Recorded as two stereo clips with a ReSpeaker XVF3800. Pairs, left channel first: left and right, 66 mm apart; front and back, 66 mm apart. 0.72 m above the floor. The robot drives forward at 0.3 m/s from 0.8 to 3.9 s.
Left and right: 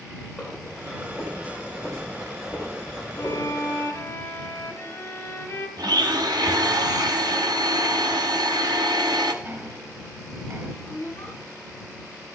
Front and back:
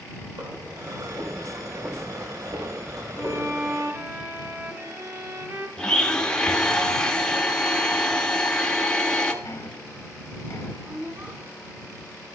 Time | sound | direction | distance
0.4 | breathing | 170° left | 3 m
3.1 | a violin | 125° left | 0.9 m
5.8 | a blender | 80° right | 0.9 m
9.4 | ticking | 40° right | 1.7 m
10.8 | a woman speaking | 130° left | 3 m